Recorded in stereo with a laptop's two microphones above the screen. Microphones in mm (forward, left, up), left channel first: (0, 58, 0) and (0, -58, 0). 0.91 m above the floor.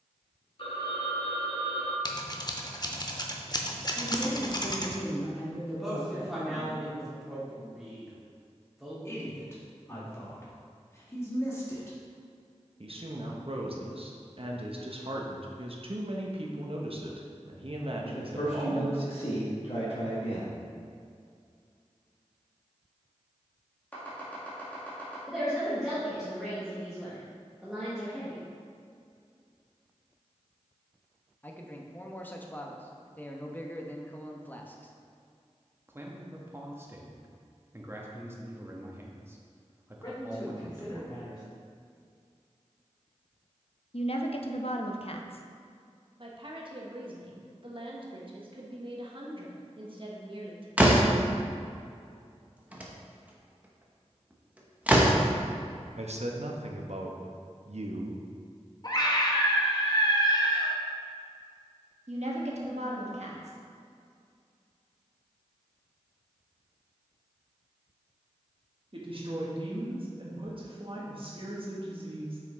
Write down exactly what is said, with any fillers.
The book's finality was a broken reed. Idiot, I thought. He's missed it. He soon outgrows this, and is disheartened because too many people notice it, and he If imagines that first you don't all succeed, try, try again. But there is nothing delicate in the reins in these women. The lines are heavy. I could drink four more such bottles. They are no bigger than cologne flasks. Clamping the pawn stake and grasping the spinner in my hands, I put Written all to my weight consider forward. Madison. You never get to the bottom of cats. By parity of reasoning, the land bridges could be made a hundred instead of merely ten. I said nothing about you. You never get to the bottom of cats. It destroys demons and puts to flight the spirits of disease.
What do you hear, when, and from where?
0.6 s a phone ringing: 50° left (ahead or behind), 1.4 m
2.0 s scissors: 35° left (ahead or behind), 0.6 m
4.0 s a woman speaking: 15° left (ahead or behind), 2.5 m
5.7 s a man speaking: centre (ahead or behind), 1.7 m
9.1 s a man speaking: 25° left (ahead or behind), 1.3 m
12.8 s a woman speaking: 55° right (ahead or behind), 0.8 m
18.1 s a man speaking: 55° left (ahead or behind), 1.3 m
23.9 s chopping: 15° left (ahead or behind), 1.5 m
25.3 s a woman speaking: 5° right (ahead or behind), 1.1 m
31.4 s a man speaking: 15° left (ahead or behind), 0.9 m
35.9 s a man speaking: 20° right (ahead or behind), 1.2 m
40.0 s a man speaking: 35° left (ahead or behind), 2 m
43.9 s a woman speaking: 55° left (ahead or behind), 0.7 m
46.2 s a woman speaking: 50° right (ahead or behind), 1.1 m
50.8 s a door slam: 15° right (ahead or behind), 0.7 m
56.0 s a man speaking: 70° right (ahead or behind), 0.8 m
58.8 s a scream: 35° left (ahead or behind), 1.0 m
62.1 s a woman speaking: 70° right (ahead or behind), 1.1 m
68.9 s a woman speaking: 50° right (ahead or behind), 1.4 m